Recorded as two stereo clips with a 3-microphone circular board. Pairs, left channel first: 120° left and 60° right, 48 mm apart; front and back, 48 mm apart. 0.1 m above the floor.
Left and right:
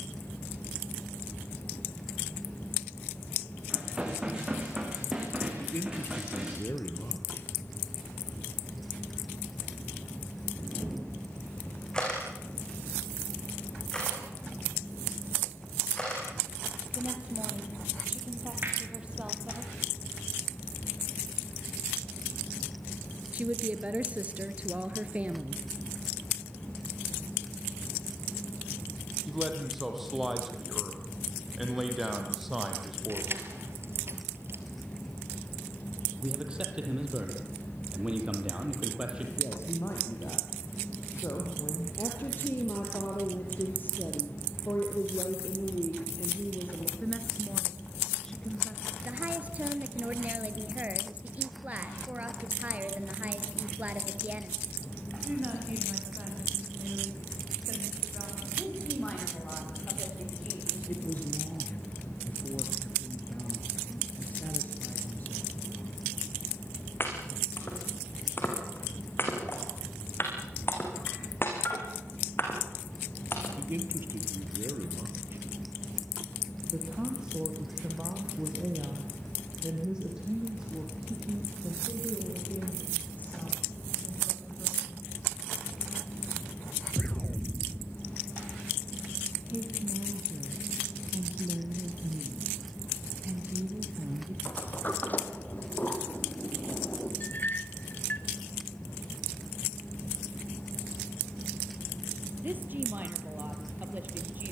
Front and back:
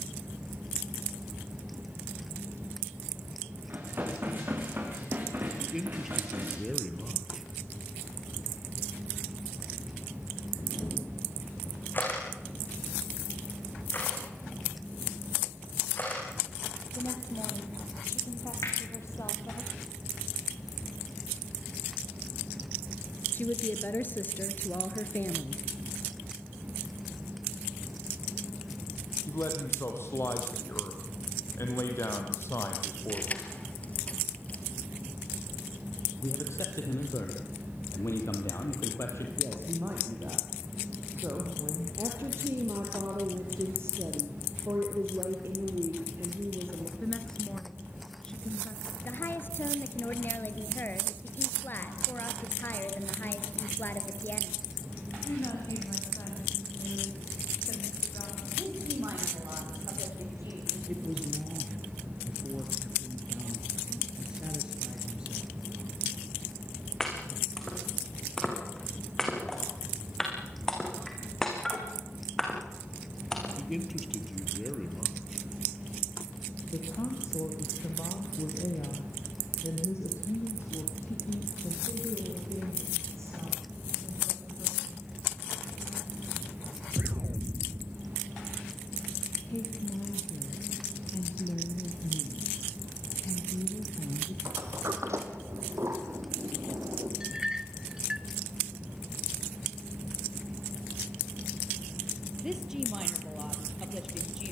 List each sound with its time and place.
3.7 s dishes clattering: 135° right, 6 m
5.6 s a man speaking: 100° left, 2.5 m
10.6 s a camera shutter: 45° left, 8 m
16.9 s a woman speaking: 5° left, 3.5 m
18.6 s hammering: 10° right, 6.5 m
23.3 s a woman speaking: 10° right, 1.4 m
29.3 s a man speaking: 25° left, 4 m
33.1 s keys jangling: 50° right, 1.8 m
36.2 s a man speaking: 10° left, 3.5 m
39.4 s a man speaking: 140° left, 4 m
42.0 s a woman speaking: 160° left, 2.5 m
47.0 s a woman speaking: 55° left, 1.4 m
49.0 s a woman speaking: 15° right, 1.5 m
55.2 s a woman speaking: 10° left, 8.5 m
58.5 s a woman speaking: 175° right, 9 m
60.9 s a man speaking: 120° left, 2 m
67.0 s chopping: 80° left, 5.5 m
73.6 s a man speaking: 95° right, 2.5 m
76.7 s a woman speaking: 15° left, 3.5 m
81.9 s a woman speaking: 175° left, 7.5 m
87.0 s an explosion: 170° left, 0.5 m
89.5 s a woman speaking: 15° right, 2 m
94.5 s a sliding door: 170° left, 3 m
97.2 s a clink: 115° left, 0.9 m
102.4 s a woman speaking: 105° right, 2.5 m